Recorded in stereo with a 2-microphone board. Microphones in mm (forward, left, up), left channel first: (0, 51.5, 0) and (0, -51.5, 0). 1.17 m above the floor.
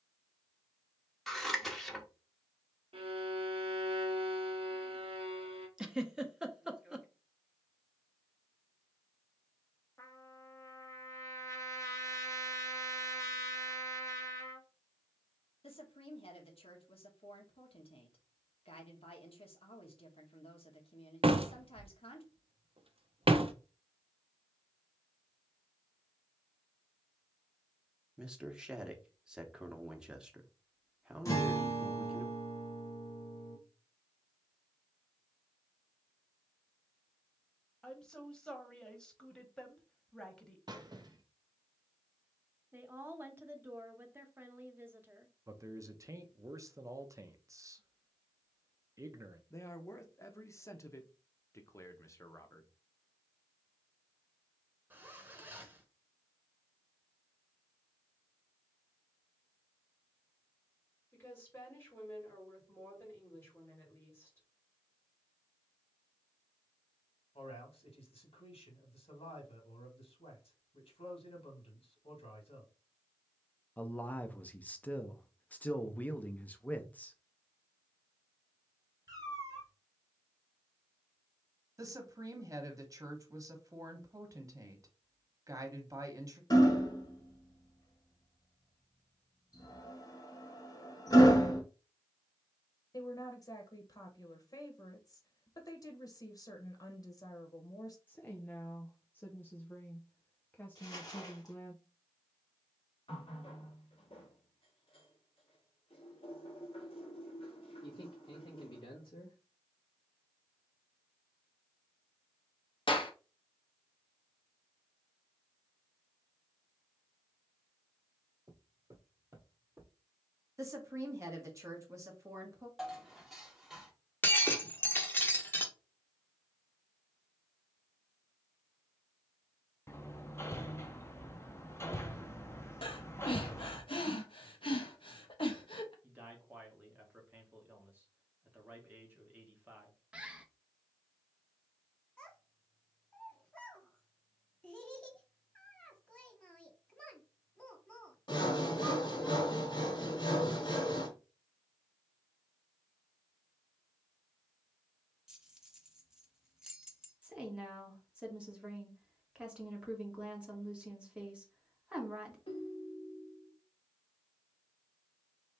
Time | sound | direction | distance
1.3 | scissors | centre (ahead or behind) | 0.8 m
2.9 | a violin | 70° right (ahead or behind) | 0.8 m
5.8 | a giggle | 5° right (ahead or behind) | 0.7 m
10.0 | a trumpet | 30° left (ahead or behind) | 0.8 m
15.6 | a woman speaking | 75° left (ahead or behind) | 1.4 m
21.2 | a door slam | 75° right (ahead or behind) | 0.5 m
28.2 | a man speaking | 10° right (ahead or behind) | 0.9 m
31.2 | a guitar | 30° left (ahead or behind) | 1.5 m
37.8 | a woman speaking | 10° left (ahead or behind) | 1.0 m
40.7 | a squeak | 45° right (ahead or behind) | 0.6 m
42.7 | a woman speaking | 20° right (ahead or behind) | 0.9 m
45.5 | a man speaking | 35° right (ahead or behind) | 0.7 m
49.5 | a man speaking | 30° left (ahead or behind) | 0.8 m
54.9 | a zipper | 20° right (ahead or behind) | 0.9 m
61.1 | a woman speaking | 25° left (ahead or behind) | 2.5 m
67.3 | a man speaking | 80° left | 2 m
73.8 | a man speaking | 15° left (ahead or behind) | 0.7 m
79.1 | a cat meowing | 40° right (ahead or behind) | 2 m
81.8 | a woman speaking | 35° right (ahead or behind) | 1.1 m
86.5 | hammering | 40° left (ahead or behind) | 1.0 m
92.9 | a woman speaking | 40° left (ahead or behind) | 1.0 m
98.1 | a woman speaking | 20° left (ahead or behind) | 0.7 m
100.8 | crumpling | 40° left (ahead or behind) | 1.9 m
103.1 | a running tap | 75° left (ahead or behind) | 1.7 m
107.8 | a man speaking | 50° left (ahead or behind) | 1.5 m
112.9 | a clap | 60° left (ahead or behind) | 1.0 m
118.5 | footsteps | 40° right (ahead or behind) | 1.4 m
120.6 | a woman speaking | 30° right (ahead or behind) | 1.4 m
122.8 | dishes clattering | centre (ahead or behind) | 1.7 m
124.2 | breaking glass | 20° left (ahead or behind) | 0.8 m
129.9 | hammering | 25° left (ahead or behind) | 0.6 m
132.8 | breathing | 60° left (ahead or behind) | 0.8 m
136.0 | a man speaking | 20° right (ahead or behind) | 1.6 m
140.1 | a bird | 10° right (ahead or behind) | 0.5 m
142.2 | a child speaking | 10° left (ahead or behind) | 1.3 m
148.3 | sawing | 55° left (ahead or behind) | 1.4 m
155.3 | keys jangling | 5° right (ahead or behind) | 0.7 m
157.2 | a woman speaking | 10° right (ahead or behind) | 1.6 m
162.5 | a ringtone | 70° left (ahead or behind) | 1.9 m